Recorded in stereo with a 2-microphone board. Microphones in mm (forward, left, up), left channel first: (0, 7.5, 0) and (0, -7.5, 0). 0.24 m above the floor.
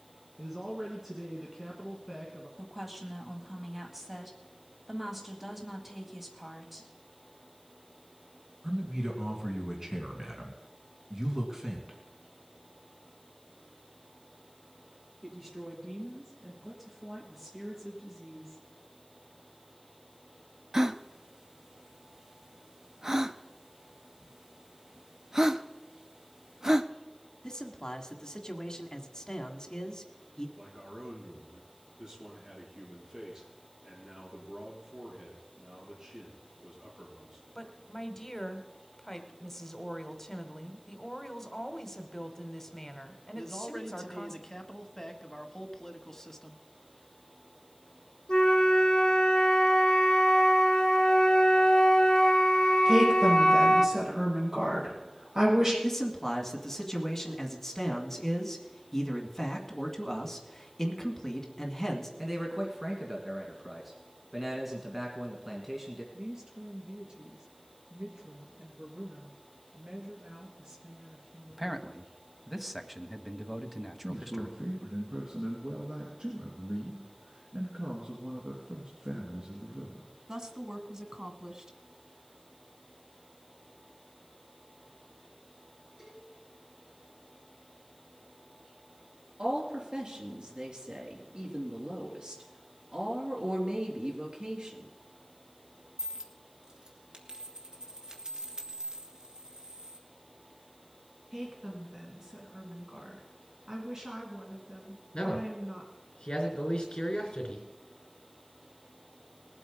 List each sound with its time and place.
0.4 s a man speaking: 15° right (ahead or behind), 1.9 m
2.6 s a woman speaking: 5° right (ahead or behind), 1.7 m
8.6 s a man speaking: 20° right (ahead or behind), 2 m
15.2 s a woman speaking: 15° right (ahead or behind), 5.5 m
20.7 s a gasp: 25° right (ahead or behind), 0.5 m
27.4 s a man speaking: 40° left (ahead or behind), 1.6 m
30.6 s a man speaking: 40° right (ahead or behind), 5.5 m
37.5 s a woman speaking: 20° left (ahead or behind), 1.1 m
43.4 s a man speaking: 30° left (ahead or behind), 1.3 m
48.3 s a flute: 60° left (ahead or behind), 1.5 m
52.9 s a woman speaking: 35° right (ahead or behind), 8 m
55.8 s a man speaking: 20° left (ahead or behind), 2 m
62.2 s a man speaking: 10° right (ahead or behind), 2 m
66.1 s a woman speaking: 50° right (ahead or behind), 4 m
71.5 s a man speaking: 5° right (ahead or behind), 1.1 m
74.0 s a man speaking: 50° right (ahead or behind), 3 m
80.3 s a woman speaking: 35° right (ahead or behind), 1.6 m
86.0 s a cowbell: 25° right (ahead or behind), 7.5 m
89.4 s a woman speaking: 65° right (ahead or behind), 3.5 m
96.0 s a dropped coin: 60° right (ahead or behind), 1.8 m
101.3 s a woman speaking: 35° right (ahead or behind), 3 m
105.1 s a man speaking: 65° left (ahead or behind), 3.5 m